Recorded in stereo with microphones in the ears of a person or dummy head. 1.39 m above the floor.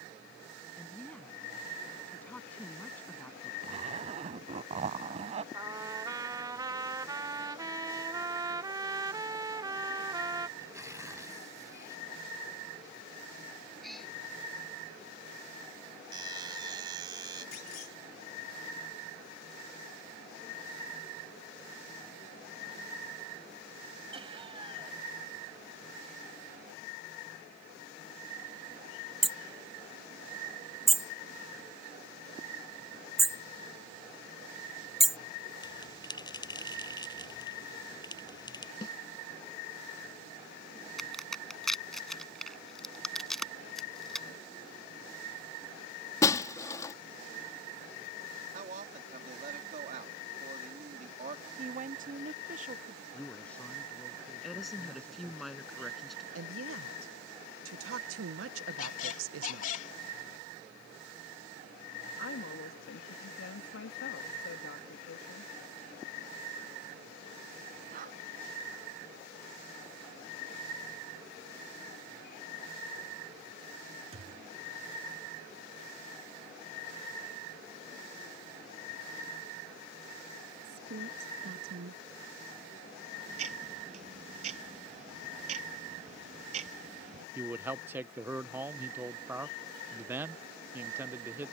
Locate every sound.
0.8 s a woman speaking: 10° left (ahead or behind)
3.6 s a zipper: 40° right (ahead or behind)
5.5 s a trumpet: 20° right (ahead or behind)
10.6 s tearing paper: 20° right (ahead or behind)
13.8 s a cat meowing: 5° left (ahead or behind)
16.1 s a buzzer: 25° right (ahead or behind)
17.5 s a clunk: 60° left (ahead or behind)
24.1 s laughter: 35° right (ahead or behind)
29.2 s hammering: centre (ahead or behind)
35.6 s a bell: 20° left (ahead or behind)
38.8 s a snare drum: 30° left (ahead or behind)
41.0 s a crack: centre (ahead or behind)
46.2 s breaking glass: 20° left (ahead or behind)
48.5 s a man speaking: 45° right (ahead or behind)
51.6 s a woman speaking: 45° right (ahead or behind)
53.1 s a man speaking: 5° left (ahead or behind)
54.4 s a woman speaking: centre (ahead or behind)
56.4 s a woman speaking: 85° right
58.8 s a squeak: 50° left (ahead or behind)
62.2 s a woman speaking: 85° left
67.9 s a dog barking: 50° right (ahead or behind)
74.1 s a thud: 35° right (ahead or behind)
80.6 s a woman speaking: 80° right
83.3 s ticking: 40° right (ahead or behind)
87.3 s a man speaking: 10° right (ahead or behind)